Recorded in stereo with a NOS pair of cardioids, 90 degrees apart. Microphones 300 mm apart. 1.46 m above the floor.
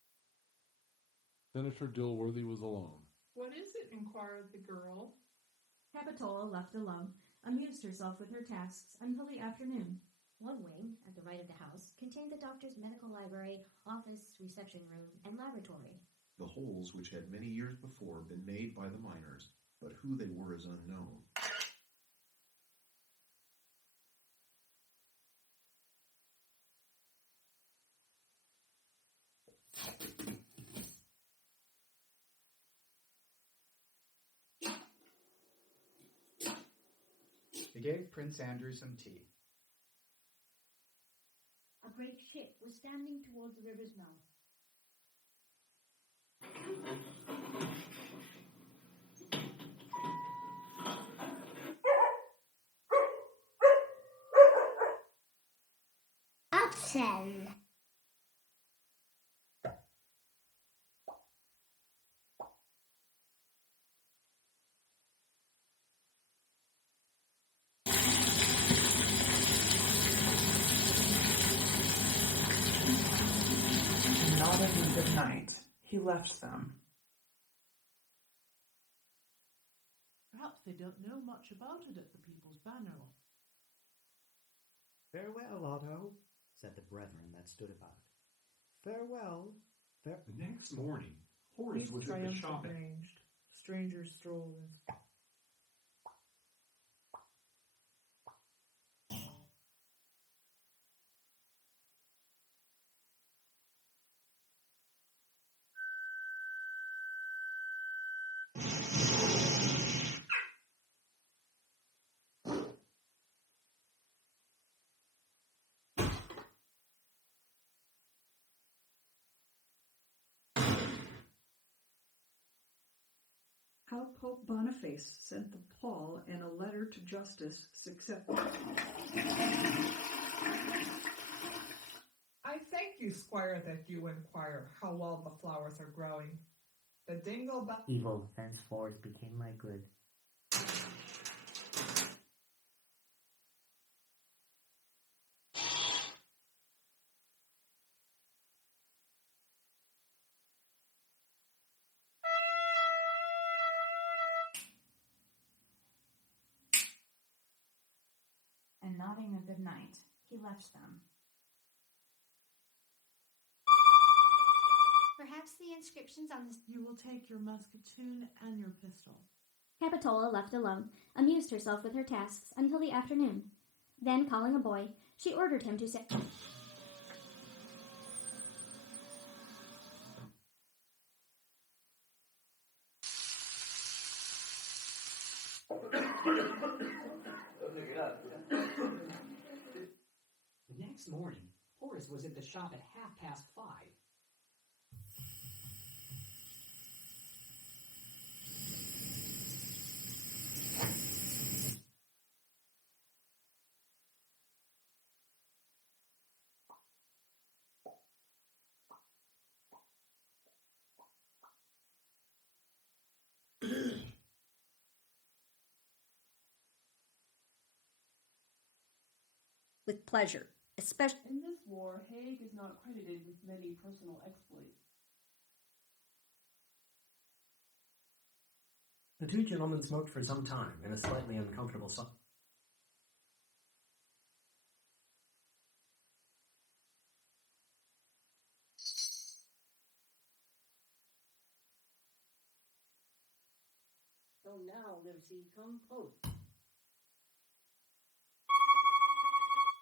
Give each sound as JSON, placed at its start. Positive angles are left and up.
{"t": 1.5, "sound": "a man speaking", "azimuth_deg": 20, "distance_m": 0.6}
{"t": 3.4, "sound": "a woman speaking", "azimuth_deg": -25, "distance_m": 4.0}
{"t": 5.9, "sound": "a woman speaking", "azimuth_deg": -45, "distance_m": 1.0}
{"t": 10.4, "sound": "a woman speaking", "azimuth_deg": -60, "distance_m": 1.3}
{"t": 16.4, "sound": "a man speaking", "azimuth_deg": -40, "distance_m": 1.4}
{"t": 21.4, "sound": "a camera shutter", "azimuth_deg": -50, "distance_m": 1.2}
{"t": 29.5, "sound": "tape being pulled", "azimuth_deg": -15, "distance_m": 1.6}
{"t": 34.6, "sound": "chopping", "azimuth_deg": -25, "distance_m": 3.0}
{"t": 37.7, "sound": "a man speaking", "azimuth_deg": -5, "distance_m": 1.7}
{"t": 41.8, "sound": "a woman speaking", "azimuth_deg": -25, "distance_m": 2.5}
{"t": 46.4, "sound": "a sliding door", "azimuth_deg": 5, "distance_m": 0.8}
{"t": 51.8, "sound": "a dog barking", "azimuth_deg": -20, "distance_m": 3.5}
{"t": 56.5, "sound": "a child speaking", "azimuth_deg": 0, "distance_m": 0.6}
{"t": 59.6, "sound": "a pop", "azimuth_deg": -40, "distance_m": 1.2}
{"t": 67.9, "sound": "boiling", "azimuth_deg": 15, "distance_m": 1.4}
{"t": 74.2, "sound": "a woman speaking", "azimuth_deg": -5, "distance_m": 2.0}
{"t": 80.3, "sound": "a woman speaking", "azimuth_deg": -65, "distance_m": 0.9}
{"t": 85.1, "sound": "a man speaking", "azimuth_deg": 25, "distance_m": 0.7}
{"t": 90.3, "sound": "a man speaking", "azimuth_deg": 5, "distance_m": 2.5}
{"t": 91.7, "sound": "a woman speaking", "azimuth_deg": -10, "distance_m": 2.0}
{"t": 94.9, "sound": "a pop", "azimuth_deg": -30, "distance_m": 0.6}
{"t": 99.1, "sound": "a clunk", "azimuth_deg": -30, "distance_m": 3.5}
{"t": 105.8, "sound": "a flute", "azimuth_deg": -40, "distance_m": 1.0}
{"t": 108.5, "sound": "an explosion", "azimuth_deg": -25, "distance_m": 1.4}
{"t": 110.3, "sound": "a bird", "azimuth_deg": -10, "distance_m": 3.0}
{"t": 112.5, "sound": "a whoosh", "azimuth_deg": -15, "distance_m": 1.0}
{"t": 116.0, "sound": "a thud", "azimuth_deg": -25, "distance_m": 2.5}
{"t": 120.6, "sound": "a gunshot", "azimuth_deg": -40, "distance_m": 1.4}
{"t": 123.9, "sound": "a woman speaking", "azimuth_deg": 5, "distance_m": 2.5}
{"t": 128.3, "sound": "a toilet flushing", "azimuth_deg": 25, "distance_m": 0.8}
{"t": 132.4, "sound": "a woman speaking", "azimuth_deg": -15, "distance_m": 4.0}
{"t": 137.9, "sound": "a man speaking", "azimuth_deg": -5, "distance_m": 1.0}
{"t": 140.5, "sound": "a cupboard door", "azimuth_deg": -70, "distance_m": 0.7}
{"t": 145.5, "sound": "a camera shutter", "azimuth_deg": 15, "distance_m": 0.8}
{"t": 152.2, "sound": "a trumpet", "azimuth_deg": -35, "distance_m": 3.0}
{"t": 154.5, "sound": "a clap", "azimuth_deg": -25, "distance_m": 2.0}
{"t": 158.8, "sound": "a woman speaking", "azimuth_deg": -10, "distance_m": 4.0}
{"t": 163.7, "sound": "a violin", "azimuth_deg": 20, "distance_m": 1.1}
{"t": 165.2, "sound": "a woman speaking", "azimuth_deg": 0, "distance_m": 1.5}
{"t": 166.7, "sound": "a woman speaking", "azimuth_deg": -50, "distance_m": 0.9}
{"t": 169.8, "sound": "a woman speaking", "azimuth_deg": 45, "distance_m": 0.5}
{"t": 176.1, "sound": "a squeak", "azimuth_deg": -70, "distance_m": 1.1}
{"t": 183.0, "sound": "frying", "azimuth_deg": -55, "distance_m": 0.5}
{"t": 185.7, "sound": "a cough", "azimuth_deg": 5, "distance_m": 3.0}
{"t": 190.7, "sound": "a man speaking", "azimuth_deg": -20, "distance_m": 3.5}
{"t": 194.9, "sound": "a hiss", "azimuth_deg": -25, "distance_m": 1.1}
{"t": 200.7, "sound": "a microwave", "azimuth_deg": -30, "distance_m": 0.7}
{"t": 206.7, "sound": "a pop", "azimuth_deg": -30, "distance_m": 1.7}
{"t": 213.6, "sound": "a cough", "azimuth_deg": -45, "distance_m": 1.8}
{"t": 219.9, "sound": "a woman speaking", "azimuth_deg": 40, "distance_m": 0.5}
{"t": 221.2, "sound": "a woman speaking", "azimuth_deg": -5, "distance_m": 3.5}
{"t": 229.2, "sound": "a man speaking", "azimuth_deg": 5, "distance_m": 1.8}
{"t": 231.0, "sound": "a door slam", "azimuth_deg": 0, "distance_m": 2.0}
{"t": 238.8, "sound": "a chime", "azimuth_deg": 10, "distance_m": 2.5}
{"t": 244.4, "sound": "a man speaking", "azimuth_deg": -20, "distance_m": 4.0}
{"t": 246.2, "sound": "a thud", "azimuth_deg": -35, "distance_m": 2.5}
{"t": 248.5, "sound": "a violin", "azimuth_deg": -5, "distance_m": 0.6}